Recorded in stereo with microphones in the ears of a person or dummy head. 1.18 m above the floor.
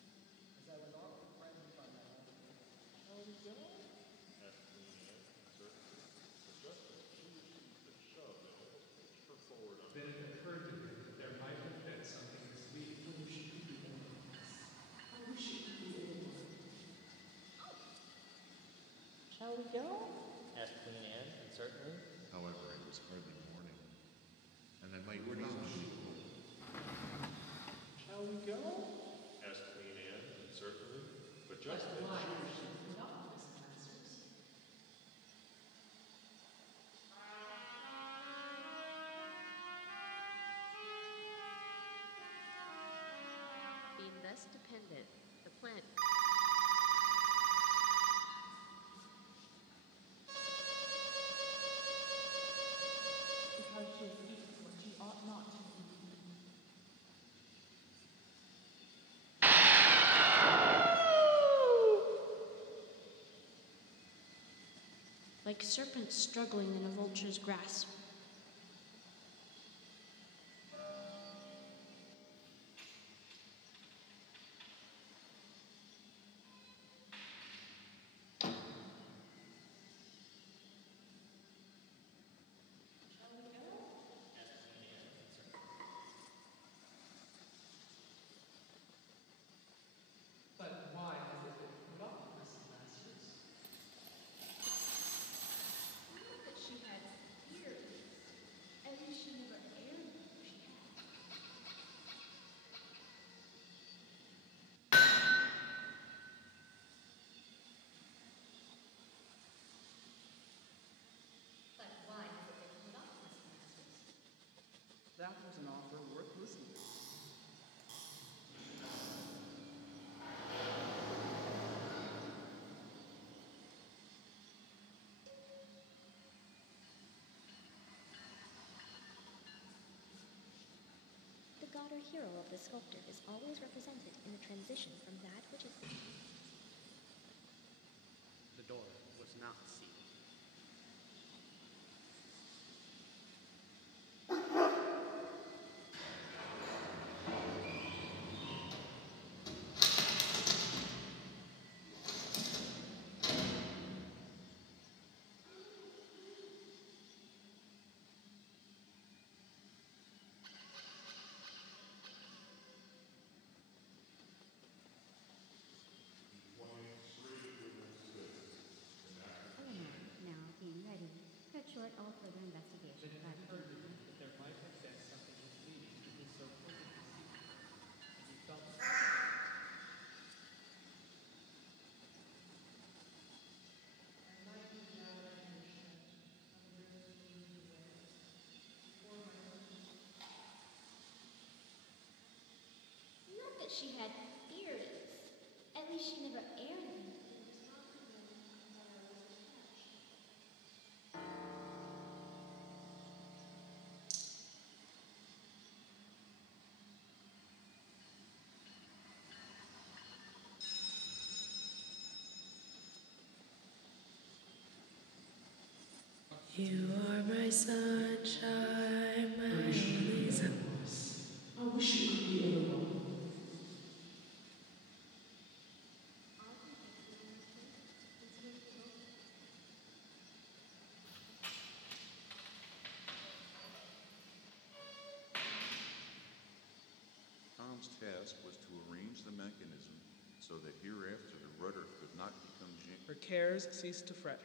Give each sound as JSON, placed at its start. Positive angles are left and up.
{"t": 0.6, "sound": "a man speaking", "side_deg": -30, "distance_m": 2.5}
{"t": 3.0, "sound": "a man speaking", "side_deg": 30, "distance_m": 1.4}
{"t": 9.9, "sound": "a man speaking", "side_deg": 85, "distance_m": 4.0}
{"t": 13.1, "sound": "a woman speaking", "side_deg": -30, "distance_m": 3.5}
{"t": 17.6, "sound": "a woman speaking", "side_deg": -10, "distance_m": 1.8}
{"t": 19.3, "sound": "a man speaking", "side_deg": -20, "distance_m": 0.9}
{"t": 22.3, "sound": "a man speaking", "side_deg": -65, "distance_m": 1.1}
{"t": 25.1, "sound": "a man speaking", "side_deg": -75, "distance_m": 2.5}
{"t": 26.6, "sound": "a drawer", "side_deg": 10, "distance_m": 0.7}
{"t": 28.0, "sound": "a man speaking", "side_deg": 5, "distance_m": 3.0}
{"t": 31.7, "sound": "a woman speaking", "side_deg": -25, "distance_m": 5.0}
{"t": 37.1, "sound": "a trumpet", "side_deg": 15, "distance_m": 4.0}
{"t": 44.0, "sound": "a woman speaking", "side_deg": 65, "distance_m": 0.5}
{"t": 46.0, "sound": "a phone ringing", "side_deg": -55, "distance_m": 0.6}
{"t": 50.3, "sound": "an alarm", "side_deg": -30, "distance_m": 5.0}
{"t": 53.6, "sound": "a woman speaking", "side_deg": 20, "distance_m": 1.7}
{"t": 59.4, "sound": "a scream", "side_deg": -5, "distance_m": 0.5}
{"t": 65.5, "sound": "a woman speaking", "side_deg": 70, "distance_m": 0.7}
{"t": 70.7, "sound": "a guitar", "side_deg": 80, "distance_m": 6.0}
{"t": 72.4, "sound": "a squeak", "side_deg": 0, "distance_m": 2.5}
{"t": 78.4, "sound": "a door slam", "side_deg": 45, "distance_m": 1.0}
{"t": 83.1, "sound": "a man speaking", "side_deg": -65, "distance_m": 3.5}
{"t": 85.5, "sound": "frying", "side_deg": -55, "distance_m": 3.5}
{"t": 90.6, "sound": "a woman speaking", "side_deg": 45, "distance_m": 4.0}
{"t": 93.6, "sound": "a dropped coin", "side_deg": -15, "distance_m": 1.2}
{"t": 96.1, "sound": "a woman speaking", "side_deg": 50, "distance_m": 2.0}
{"t": 101.0, "sound": "a squeak", "side_deg": 10, "distance_m": 1.9}
{"t": 104.9, "sound": "hammering", "side_deg": 35, "distance_m": 1.1}
{"t": 111.8, "sound": "a woman speaking", "side_deg": -5, "distance_m": 5.0}
{"t": 115.2, "sound": "a woman speaking", "side_deg": -55, "distance_m": 1.2}
{"t": 116.8, "sound": "cutlery clinking", "side_deg": -50, "distance_m": 1.3}
{"t": 118.5, "sound": "a sliding door", "side_deg": 60, "distance_m": 5.0}
{"t": 125.3, "sound": "a cowbell", "side_deg": -75, "distance_m": 1.6}
{"t": 131.6, "sound": "a woman speaking", "side_deg": 45, "distance_m": 0.6}
{"t": 135.8, "sound": "a splash", "side_deg": 35, "distance_m": 4.0}
{"t": 138.6, "sound": "a man speaking", "side_deg": -70, "distance_m": 0.6}
{"t": 144.3, "sound": "a dog barking", "side_deg": 15, "distance_m": 1.3}
{"t": 145.9, "sound": "a sliding door", "side_deg": 45, "distance_m": 5.5}
{"t": 148.7, "sound": "a cupboard door", "side_deg": 25, "distance_m": 2.0}
{"t": 155.4, "sound": "breathing", "side_deg": 10, "distance_m": 3.0}
{"t": 160.4, "sound": "a squeak", "side_deg": -30, "distance_m": 2.5}
{"t": 166.3, "sound": "a man speaking", "side_deg": 55, "distance_m": 2.5}
{"t": 169.6, "sound": "a woman speaking", "side_deg": -45, "distance_m": 0.6}
{"t": 173.0, "sound": "a man speaking", "side_deg": -35, "distance_m": 1.9}
{"t": 178.8, "sound": "a bird", "side_deg": -55, "distance_m": 5.5}
{"t": 184.2, "sound": "a woman speaking", "side_deg": -5, "distance_m": 3.5}
{"t": 189.8, "sound": "chewing", "side_deg": -10, "distance_m": 5.5}
{"t": 193.3, "sound": "a woman speaking", "side_deg": 30, "distance_m": 1.6}
{"t": 197.2, "sound": "a woman speaking", "side_deg": 90, "distance_m": 4.0}
{"t": 201.1, "sound": "a piano", "side_deg": 35, "distance_m": 1.2}
{"t": 204.1, "sound": "a rattle", "side_deg": -85, "distance_m": 1.8}
{"t": 210.6, "sound": "a bell", "side_deg": 75, "distance_m": 1.9}
{"t": 216.3, "sound": "singing", "side_deg": -60, "distance_m": 0.7}
{"t": 219.5, "sound": "a woman speaking", "side_deg": 35, "distance_m": 5.0}
{"t": 226.4, "sound": "a woman speaking", "side_deg": -70, "distance_m": 2.0}
{"t": 231.1, "sound": "a squeak", "side_deg": 10, "distance_m": 0.8}
{"t": 237.6, "sound": "a man speaking", "side_deg": 50, "distance_m": 0.6}
{"t": 243.1, "sound": "a woman speaking", "side_deg": 55, "distance_m": 0.5}